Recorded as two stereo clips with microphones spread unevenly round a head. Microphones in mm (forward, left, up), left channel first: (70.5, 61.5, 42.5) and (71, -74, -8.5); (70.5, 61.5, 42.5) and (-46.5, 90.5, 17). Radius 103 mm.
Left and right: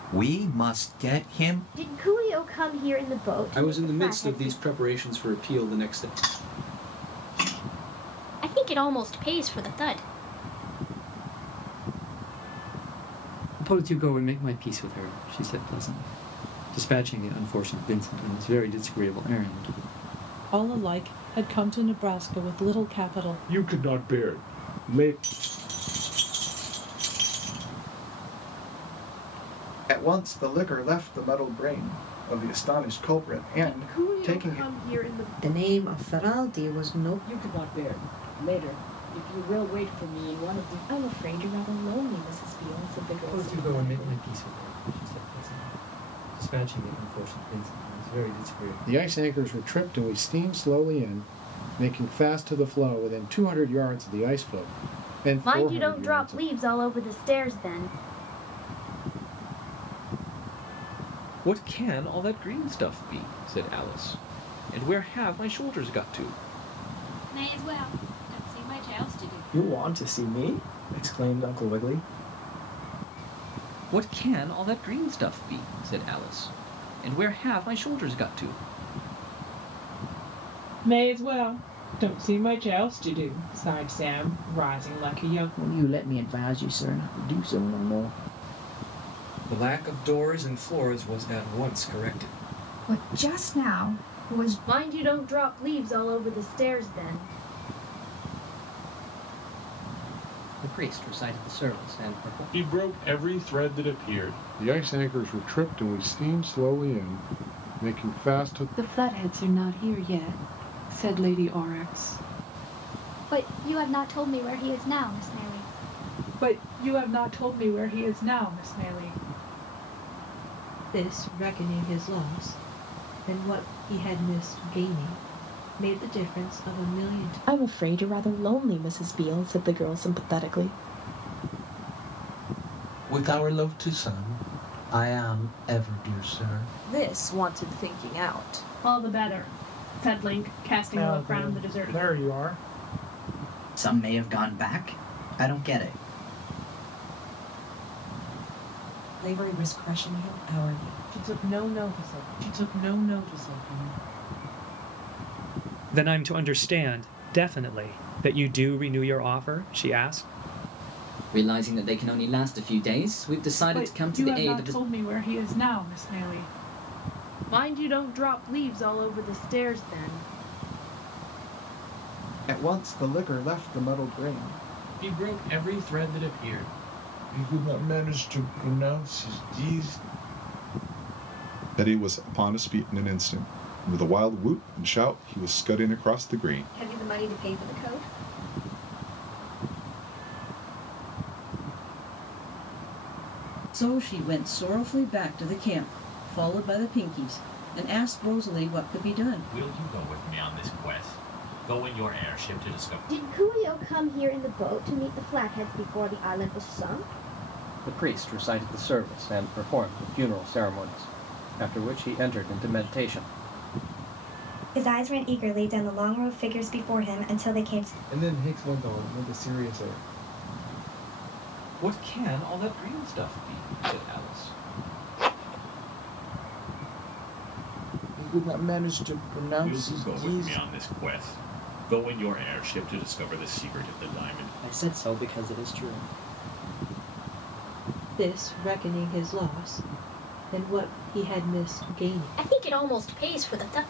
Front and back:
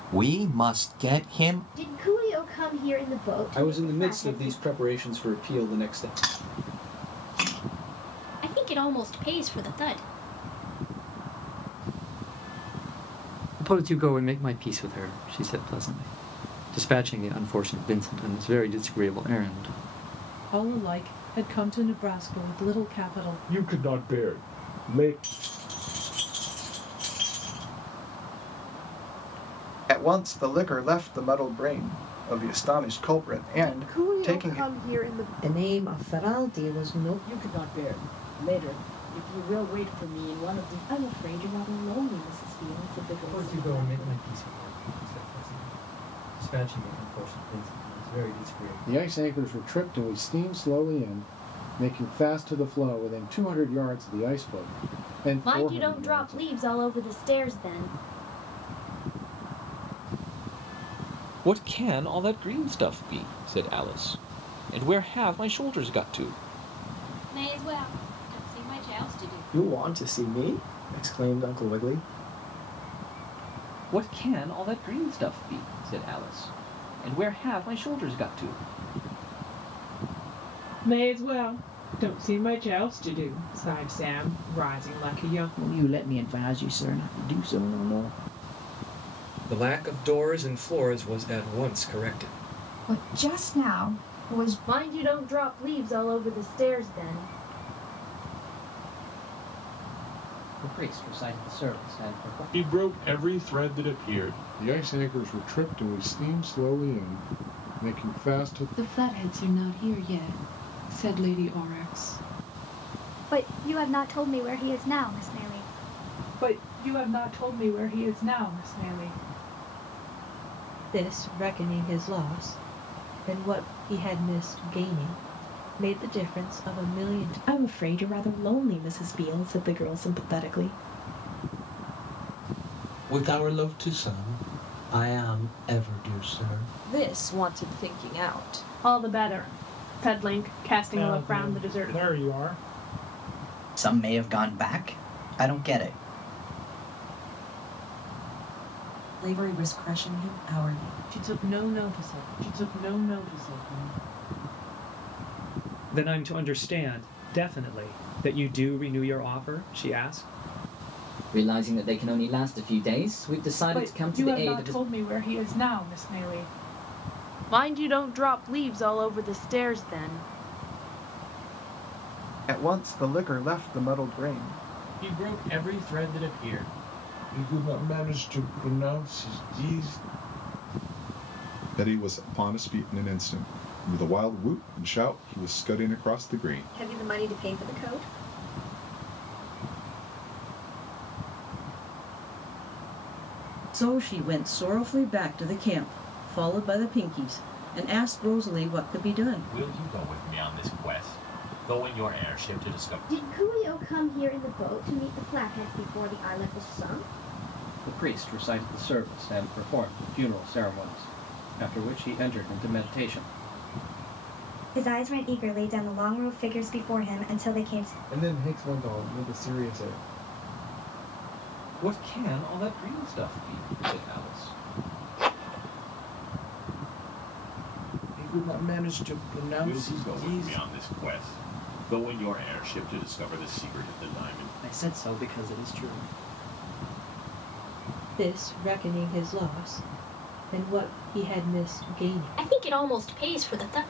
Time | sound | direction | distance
0.1 | a man speaking | 115° left | 0.8 m
1.8 | a woman speaking | 15° right | 0.9 m
3.5 | a man speaking | 120° right | 1.0 m
6.2 | chewing | 75° left | 2.5 m
8.4 | a woman speaking | 5° left | 1.2 m
13.6 | a man speaking | 80° left | 0.8 m
20.5 | a woman speaking | 45° right | 1.0 m
23.5 | a man speaking | 120° right | 0.9 m
25.2 | keys jangling | 100° right | 1.5 m
29.9 | a man speaking | 80° left | 1.6 m
33.6 | a woman speaking | 105° left | 0.7 m
35.4 | a woman speaking | 115° right | 1.2 m
37.2 | a man speaking | 50° left | 2.5 m
40.9 | a woman speaking | 75° right | 1.9 m
43.2 | a man speaking | 70° right | 2 m
48.9 | a man speaking | 85° right | 0.9 m
55.5 | a woman speaking | 20° left | 1.1 m
61.5 | a man speaking | 140° left | 0.5 m
67.3 | a woman speaking | 40° left | 3 m
69.5 | a man speaking | 40° left | 1.6 m
73.9 | a man speaking | 105° right | 0.5 m
80.8 | a woman speaking | 60° right | 1.1 m
85.6 | a man speaking | 30° left | 0.7 m
89.5 | a man speaking | 80° left | 3 m
92.9 | a woman speaking | 40° left | 3 m
94.7 | a woman speaking | 120° right | 1.3 m
100.6 | a man speaking | 85° right | 1.4 m
102.5 | a man speaking | 45° left | 2.5 m
104.6 | a man speaking | 10° right | 0.8 m
108.8 | a woman speaking | 15° right | 1.3 m
113.3 | a woman speaking | 50° left | 0.9 m
116.4 | a woman speaking | 105° right | 1.1 m
120.9 | a woman speaking | 90° left | 1.0 m
127.5 | a woman speaking | 25° right | 1.0 m
133.1 | a man speaking | 25° left | 2 m
136.9 | a woman speaking | 35° left | 0.9 m
138.8 | a woman speaking | 70° left | 1.3 m
140.9 | a man speaking | 25° left | 1.2 m
143.8 | a man speaking | 70° left | 2 m
149.2 | a woman speaking | 50° left | 3 m
151.1 | a woman speaking | 175° right | 0.7 m
152.4 | a woman speaking | 95° right | 1.0 m
155.9 | a man speaking | 65° right | 0.5 m
161.3 | a man speaking | 115° right | 1.1 m
163.7 | a woman speaking | 55° left | 2.5 m
167.5 | a woman speaking | 75° left | 0.7 m
172.5 | a man speaking | 60° left | 0.7 m
175.0 | a man speaking | 100° right | 1.8 m
177.3 | a man speaking | 80° right | 1.8 m
181.8 | a man speaking | 45° right | 0.8 m
186.7 | a woman speaking | 80° left | 2.5 m
193.7 | a woman speaking | 85° left | 2.5 m
199.5 | a man speaking | 45° left | 3 m
203.1 | a woman speaking | 60° right | 1.0 m
207.8 | a man speaking | 25° right | 1.1 m
214.8 | a woman speaking | 55° right | 1.8 m
218.1 | a man speaking | 110° right | 1.6 m
221.8 | a man speaking | 75° right | 1.9 m
223.8 | a zipper | 60° left | 0.5 m
228.2 | a man speaking | 25° right | 0.9 m
229.6 | a man speaking | 85° right | 1.3 m
234.6 | a man speaking | 35° right | 1.3 m
238.2 | a woman speaking | 145° right | 0.7 m
242.4 | a woman speaking | 65° left | 2.5 m